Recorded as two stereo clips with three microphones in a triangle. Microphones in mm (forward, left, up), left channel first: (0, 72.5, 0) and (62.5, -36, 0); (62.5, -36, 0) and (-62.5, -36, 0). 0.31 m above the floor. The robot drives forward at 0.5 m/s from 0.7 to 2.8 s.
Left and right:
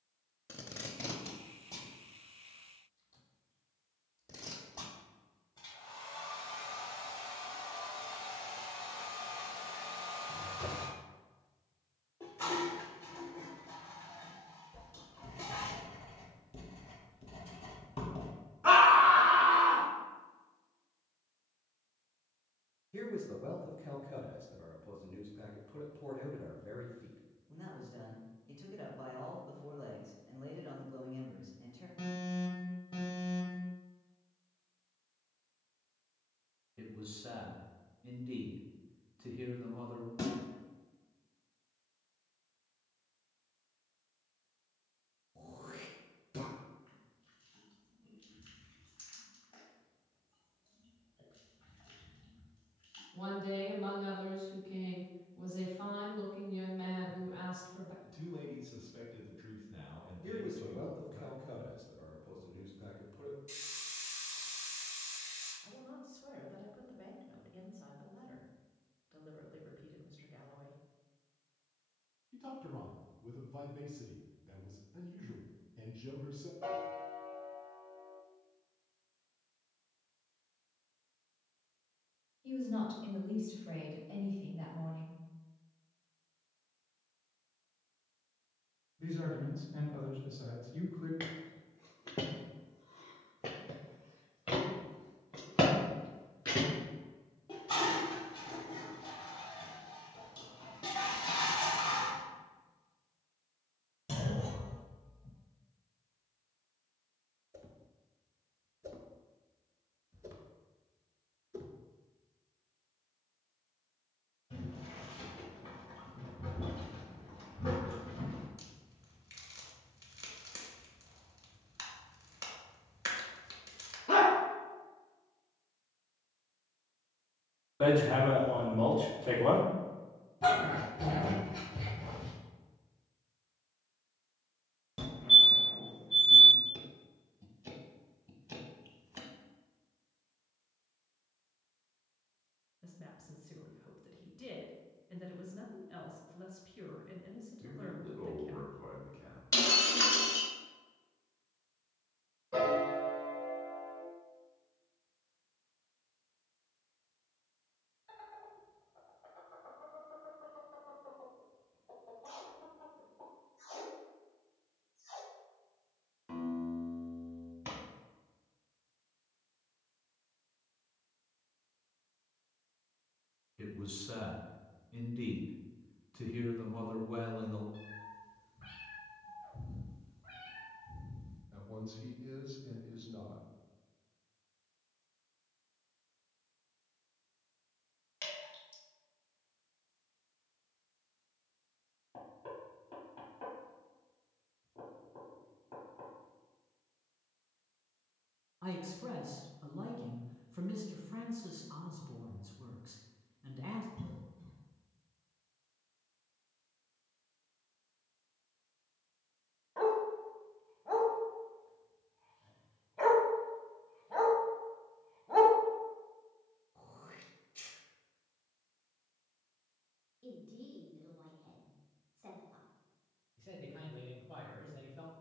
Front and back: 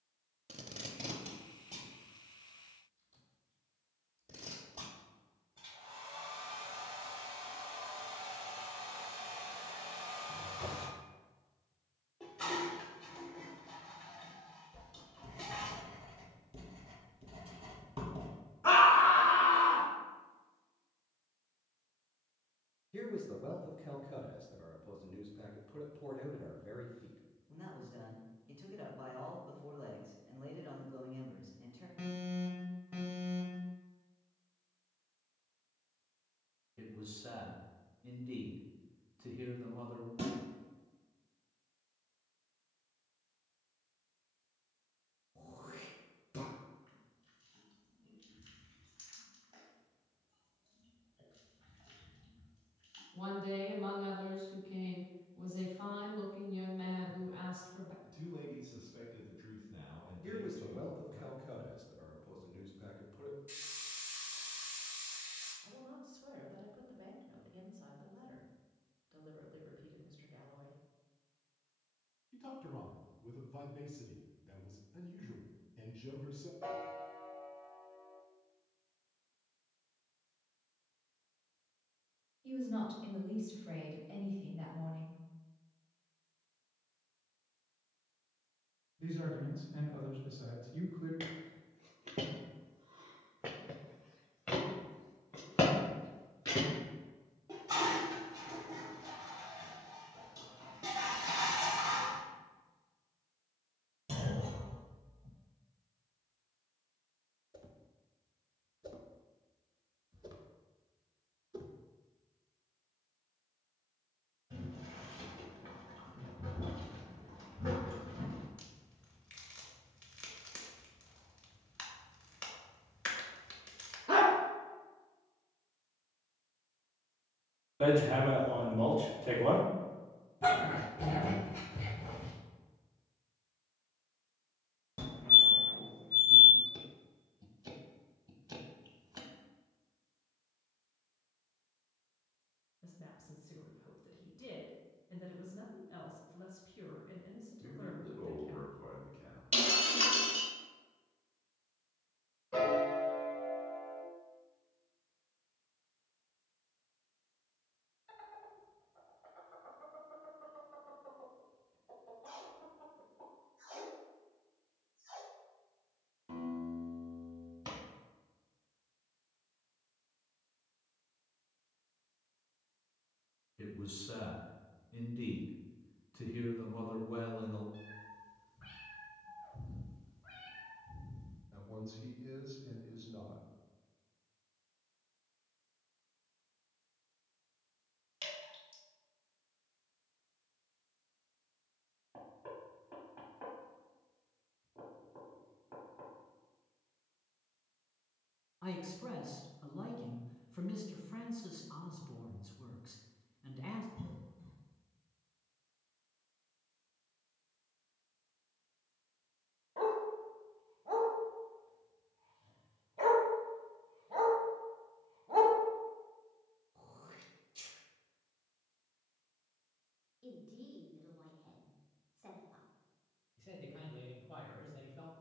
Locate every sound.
0.5 s tape being pulled: 170° right, 0.5 m; by 4.9 s straight behind, 1.5 m
5.6 s a hair dryer: 155° left, 1.0 m
10.3 s a drawer: 80° left, 1.0 m
12.2 s dishes clattering: 75° left, 0.6 m
14.7 s writing: 145° left, 0.9 m
18.6 s a scream: 15° right, 0.8 m
22.9 s a man speaking: 70° left, 1.1 m
27.5 s a man speaking: 135° left, 1.2 m
32.0 s an alarm: 115° left, 0.8 m
36.8 s a man speaking: 120° right, 1.0 m
40.2 s a snare drum: 175° left, 1.3 m
45.4 s throat clearing: 75° left, 1.4 m
46.9 s crushing: 145° left, 1.8 m
53.1 s a woman speaking: 160° left, 1.9 m
58.0 s a man speaking: 155° right, 2.0 m
60.2 s a man speaking: 95° left, 1.4 m
63.5 s a hiss: 105° left, 1.6 m
65.6 s a woman speaking: 175° right, 1.0 m
72.3 s a man speaking: 80° left, 1.9 m
76.6 s a piano: 120° right, 0.8 m
82.4 s a woman speaking: 100° left, 1.9 m
89.0 s a man speaking: 170° left, 1.3 m
91.2 s footsteps: 165° right, 1.3 m; by 96.7 s 65° left, 2.5 m
97.5 s dishes clattering: 140° left, 0.8 m
104.1 s a clunk: 150° left, 1.4 m
107.5 s a whoosh: 125° right, 0.6 m
114.5 s boiling: 125° left, 1.9 m
118.6 s a crack: 70° right, 0.9 m
124.1 s a dog barking: 135° left, 1.0 m
127.8 s hammering: 165° left, 1.2 m
130.4 s a dog barking: 70° left, 1.8 m
135.0 s a fire alarm: 35° left, 2.0 m
136.7 s ticking: 125° right, 0.6 m
142.8 s a woman speaking: 35° left, 1.0 m
147.6 s a man speaking: 50° left, 1.3 m
149.5 s breaking glass: 175° right, 1.2 m
152.5 s a piano: 70° right, 0.9 m
158.1 s laughter: 75° left, 1.5 m
162.2 s tape being pulled: 105° left, 0.7 m
166.3 s a guitar: 150° right, 0.8 m
167.7 s a pop: 125° right, 1.1 m
173.6 s a man speaking: 40° left, 1.0 m
177.7 s a cat meowing: 85° left, 1.4 m
181.5 s a man speaking: 135° right, 1.0 m
188.2 s dripping: straight behind, 1.6 m
192.1 s knocking: 115° left, 1.7 m
198.6 s a man speaking: 75° right, 0.9 m
204.0 s a cough: 175° right, 1.7 m
209.8 s a dog barking: 155° right, 0.8 m
216.8 s throat clearing: 170° right, 0.6 m
220.2 s a woman speaking: 110° right, 1.2 m
223.4 s a man speaking: 90° left, 1.7 m